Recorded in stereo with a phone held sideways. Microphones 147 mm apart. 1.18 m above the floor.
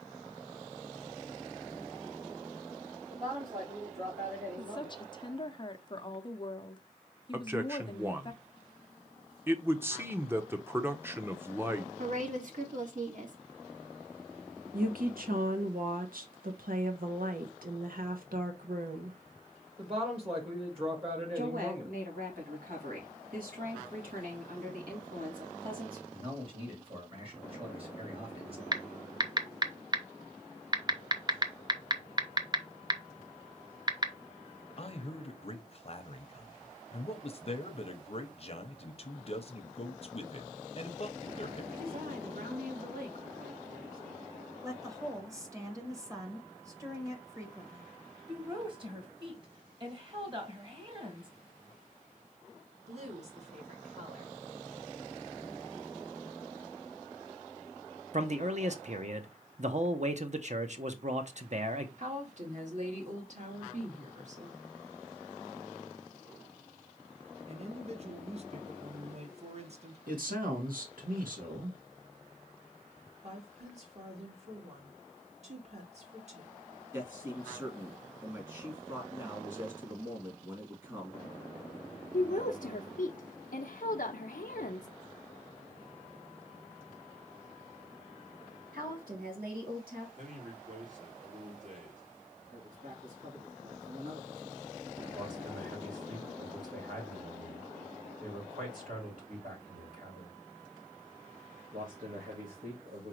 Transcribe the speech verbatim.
Bottom's like you drop out of it. Such a tender heart for all the world. He Objection one. It would seem that the production of light... Arrayed with scrupulous neatness. Yuki-chan watched the play of the light in the half-dark room. The bottom's likely to drop out at any moment. Joe made a rapid recovery, his strength returning under the influence of pleasant... Knowledge needed for a rational choice very often is not. I heard a great clattering coming, and what was there but a great giant and two dozen goats with him, and above their heads. Beside the brownie of the lake. Let the whole stand in the sun, stirring it frequently. He rose to her feet and held out her hands. Blue is the favorite color. From the earliest period, the whole weight of the church was brought to bear. How often has Lady Oldtower been here, Ursula? An individual newspaper owner, for instance. It sounds to me so. Five pence farthing for one, two pence for two. Death seemed certain, and my chief thought now was as to the moment when it would come. He rose to her feet and held out her hands. How often has Lady Oldtower... Penny replaced in old days. Her back was covered from another. Lost in the heavy sleep of which they had been awake, they were quite startled to be back in their cabin. Lost in the heavy sleep of which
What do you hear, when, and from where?
3.1 s a woman speaking: 65° right (ahead or behind), 3.5 m
4.6 s a woman speaking: 35° left (ahead or behind), 0.7 m
7.3 s a man speaking: 15° right (ahead or behind), 0.7 m
12.0 s a woman speaking: 60° right (ahead or behind), 1.5 m
14.7 s a woman speaking: 75° right (ahead or behind), 1.0 m
19.8 s a woman speaking: 40° right (ahead or behind), 1.6 m
21.4 s a woman speaking: 75° right (ahead or behind), 3 m
26.1 s a man speaking: 40° right (ahead or behind), 3 m
28.7 s typing on a keyboard: 30° right (ahead or behind), 0.6 m
34.8 s a man speaking: 45° left (ahead or behind), 0.8 m
41.7 s a woman speaking: 85° right, 1.6 m
44.6 s a woman speaking: 20° right (ahead or behind), 1.7 m
48.3 s a woman speaking: 35° right (ahead or behind), 1.8 m
52.9 s a woman speaking: 50° right (ahead or behind), 2.5 m
58.1 s a man speaking: 55° right (ahead or behind), 0.8 m
62.0 s a woman speaking: 55° right (ahead or behind), 1.6 m
67.5 s a man speaking: 45° right (ahead or behind), 0.8 m
70.1 s a man speaking: 75° right (ahead or behind), 2 m
73.2 s a woman speaking: 50° right (ahead or behind), 2.5 m
76.9 s a man speaking: 25° right (ahead or behind), 2.5 m
82.1 s a woman speaking: 75° left (ahead or behind), 0.6 m
88.7 s a woman speaking: 75° right (ahead or behind), 2.5 m
90.2 s a man speaking: 60° right (ahead or behind), 2.5 m
92.5 s a man speaking: 70° right (ahead or behind), 3 m
95.1 s a man speaking: 65° right (ahead or behind), 4 m
101.7 s a man speaking: 70° right (ahead or behind), 1.7 m